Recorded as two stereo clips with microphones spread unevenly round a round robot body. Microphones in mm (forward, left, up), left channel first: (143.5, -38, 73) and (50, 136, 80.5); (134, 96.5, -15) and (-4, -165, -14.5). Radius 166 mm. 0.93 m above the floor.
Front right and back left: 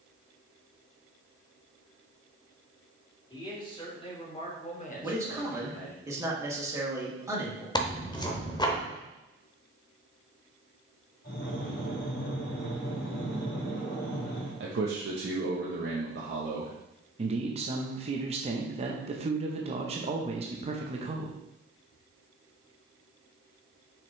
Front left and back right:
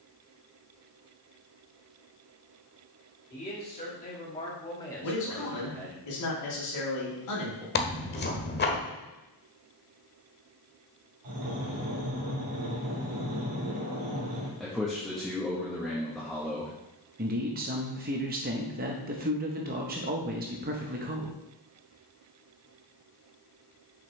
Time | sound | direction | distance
3.3 | a man speaking | 5° left | 3 m
5.0 | a man speaking | 45° left | 3 m
7.8 | tearing paper | 5° left | 1.3 m
11.2 | breathing | 110° right | 2.5 m
14.6 | a man speaking | 150° left | 0.8 m
17.2 | a man speaking | straight behind | 0.7 m